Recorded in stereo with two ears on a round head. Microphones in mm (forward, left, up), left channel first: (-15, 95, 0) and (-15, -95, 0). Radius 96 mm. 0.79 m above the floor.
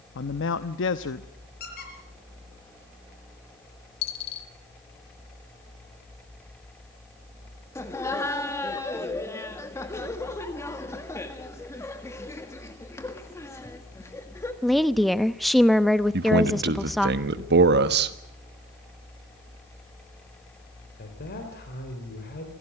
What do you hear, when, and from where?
0.1 s a man speaking: 60° left (ahead or behind), 0.8 m
1.6 s a squeak: 45° left (ahead or behind), 6 m
4.0 s a dropped coin: 50° left (ahead or behind), 1.6 m
7.8 s laughter: 15° left (ahead or behind), 1.6 m
14.6 s a woman speaking: centre (ahead or behind), 0.7 m
16.1 s a man speaking: 50° right (ahead or behind), 1.4 m
21.0 s a man speaking: 50° left (ahead or behind), 4 m